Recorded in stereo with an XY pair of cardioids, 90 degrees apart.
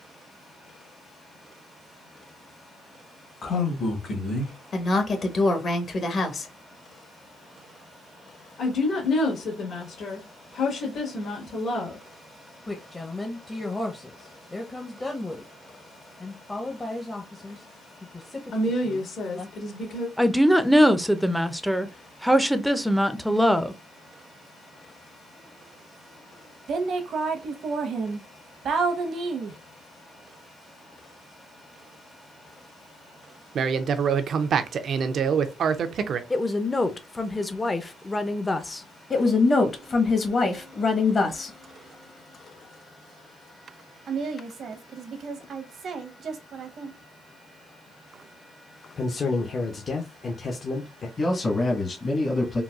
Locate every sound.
3.4 s a man speaking: 50° left, 1.7 m; by 4.5 s 75° left, 1.6 m
4.7 s a woman speaking: 50° left, 1.2 m
8.6 s a woman speaking: 65° left, 1.8 m
12.7 s a woman speaking: 20° left, 0.8 m
18.5 s a woman speaking: 65° left, 1.6 m
20.2 s a woman speaking: 5° right, 0.5 m
26.7 s a woman speaking: 70° right, 0.8 m
33.5 s a man speaking: 65° right, 0.5 m
36.3 s a woman speaking: 20° left, 0.6 m
39.1 s a woman speaking: 40° left, 1.2 m
44.1 s a woman speaking: 65° right, 0.8 m
49.0 s a man speaking: 40° left, 0.7 m
51.2 s a man speaking: 35° left, 1.2 m